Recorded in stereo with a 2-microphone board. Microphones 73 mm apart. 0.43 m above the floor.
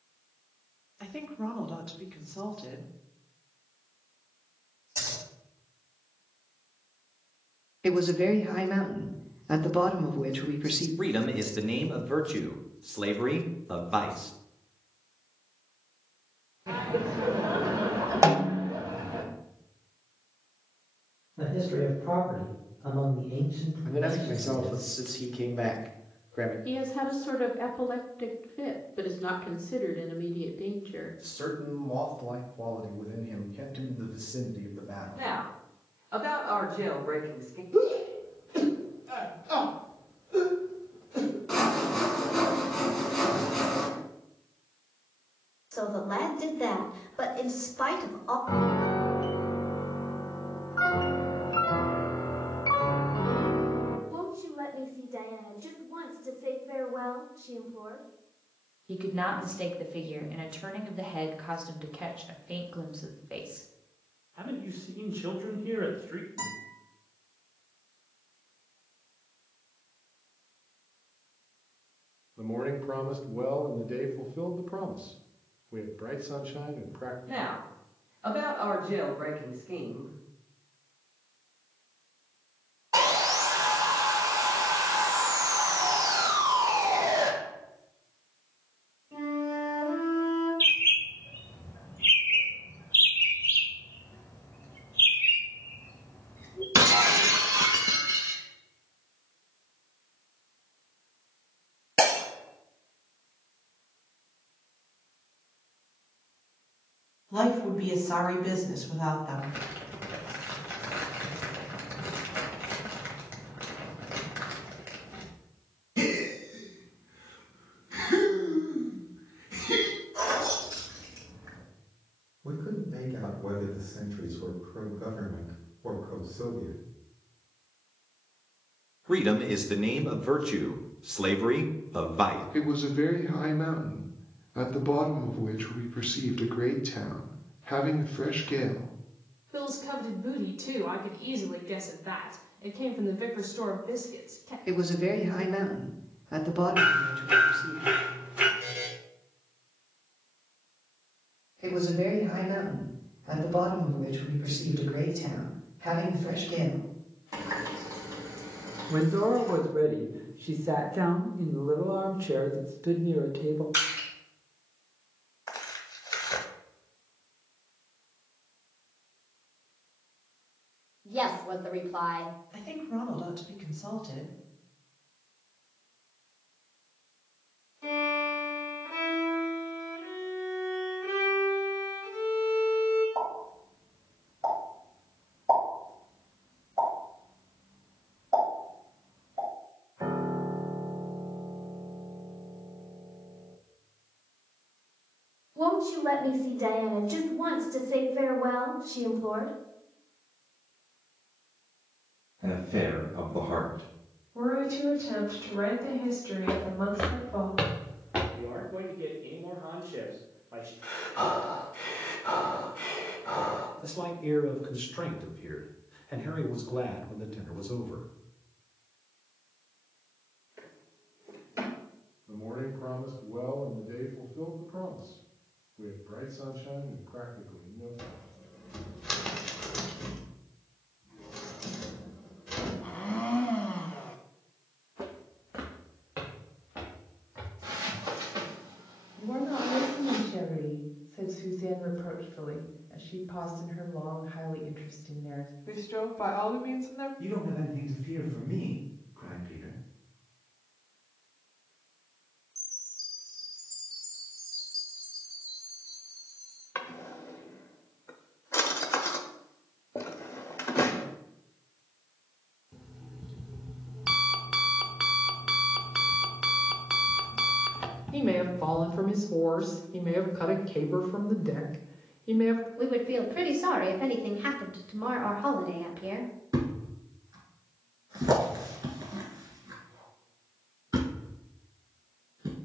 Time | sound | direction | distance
1.0 | a woman speaking | 5° right (ahead or behind) | 1.0 m
5.0 | scissors | 40° right (ahead or behind) | 3.5 m
7.8 | a man speaking | 10° right (ahead or behind) | 0.8 m
11.0 | a man speaking | 5° right (ahead or behind) | 0.8 m
16.7 | laughter | 55° right (ahead or behind) | 1.4 m
18.2 | a snare drum | 40° right (ahead or behind) | 0.6 m
21.4 | a man speaking | 20° right (ahead or behind) | 3.5 m
23.9 | a man speaking | centre (ahead or behind) | 1.0 m
26.6 | a woman speaking | 20° left (ahead or behind) | 0.8 m
31.2 | a man speaking | 15° right (ahead or behind) | 1.2 m
35.1 | a woman speaking | 40° right (ahead or behind) | 1.5 m
37.7 | a shout | 30° right (ahead or behind) | 2.0 m
41.5 | sawing | 5° left (ahead or behind) | 1.0 m
45.7 | a woman speaking | 15° left (ahead or behind) | 1.4 m
48.5 | a piano | 65° left (ahead or behind) | 0.6 m
54.1 | a woman speaking | 40° right (ahead or behind) | 1.7 m
58.9 | a woman speaking | 15° right (ahead or behind) | 1.0 m
64.4 | a man speaking | 35° right (ahead or behind) | 1.0 m
66.4 | a guitar | 60° right (ahead or behind) | 2.5 m
72.4 | a man speaking | 20° right (ahead or behind) | 0.8 m
77.3 | a woman speaking | 25° right (ahead or behind) | 1.6 m
82.9 | sawing | 55° right (ahead or behind) | 0.9 m
89.1 | a flute | 30° right (ahead or behind) | 2.5 m
90.6 | a bird | 35° left (ahead or behind) | 0.9 m
96.8 | breaking glass | 50° right (ahead or behind) | 0.9 m
102.0 | breaking glass | 15° left (ahead or behind) | 3 m
107.3 | a woman speaking | centre (ahead or behind) | 3.5 m
109.4 | crumpling | 30° right (ahead or behind) | 1.4 m
116.0 | a gasp | 55° right (ahead or behind) | 2.5 m
120.2 | keys jangling | 55° right (ahead or behind) | 3 m
122.4 | a man speaking | 50° right (ahead or behind) | 1.8 m
129.1 | a man speaking | 10° right (ahead or behind) | 0.7 m
132.5 | a man speaking | 20° left (ahead or behind) | 0.8 m
139.5 | a woman speaking | 45° right (ahead or behind) | 1.3 m
144.7 | a man speaking | 5° right (ahead or behind) | 1.0 m
146.8 | hammering | 20° right (ahead or behind) | 1.0 m
148.6 | a buzzer | 35° right (ahead or behind) | 1.3 m
151.6 | a man speaking | 50° right (ahead or behind) | 3 m
157.3 | a running tap | 50° right (ahead or behind) | 2.0 m
158.9 | a man speaking | 40° right (ahead or behind) | 0.9 m
163.7 | crushing | 25° right (ahead or behind) | 3 m
165.5 | tearing paper | 60° left (ahead or behind) | 0.8 m
171.1 | a woman speaking | 20° right (ahead or behind) | 1.1 m
172.5 | a woman speaking | centre (ahead or behind) | 2.5 m
177.8 | a violin | 45° right (ahead or behind) | 3 m
183.2 | a pop | 50° right (ahead or behind) | 3 m
190.0 | a piano | 60° right (ahead or behind) | 0.7 m
195.6 | a woman speaking | 50° right (ahead or behind) | 1.7 m
202.4 | a man speaking | 65° right (ahead or behind) | 2 m
204.3 | a woman speaking | 45° right (ahead or behind) | 3 m
206.5 | footsteps | 25° left (ahead or behind) | 1.5 m
208.3 | a man speaking | 40° right (ahead or behind) | 1.1 m
210.8 | breathing | 20° left (ahead or behind) | 1.4 m
213.8 | a man speaking | 15° left (ahead or behind) | 1.4 m
220.6 | a drawer | 45° right (ahead or behind) | 3 m
222.3 | a man speaking | 60° right (ahead or behind) | 2 m
228.0 | a cupboard door | 5° left (ahead or behind) | 1.2 m
232.8 | a blender | 20° left (ahead or behind) | 0.7 m
235.0 | footsteps | 45° right (ahead or behind) | 1.2 m
237.6 | footsteps | 60° right (ahead or behind) | 2.5 m
239.2 | a woman speaking | 15° left (ahead or behind) | 1.6 m
245.7 | a woman speaking | 40° left (ahead or behind) | 1.0 m
247.2 | a man speaking | 15° right (ahead or behind) | 3 m
252.6 | a chime | 60° right (ahead or behind) | 3 m
256.8 | a drawer | 35° left (ahead or behind) | 0.6 m
262.7 | an alarm clock | 5° right (ahead or behind) | 0.6 m
268.1 | a woman speaking | 5° left (ahead or behind) | 1.3 m
272.8 | a woman speaking | 25° right (ahead or behind) | 1.4 m
276.5 | a thud | 60° right (ahead or behind) | 1.4 m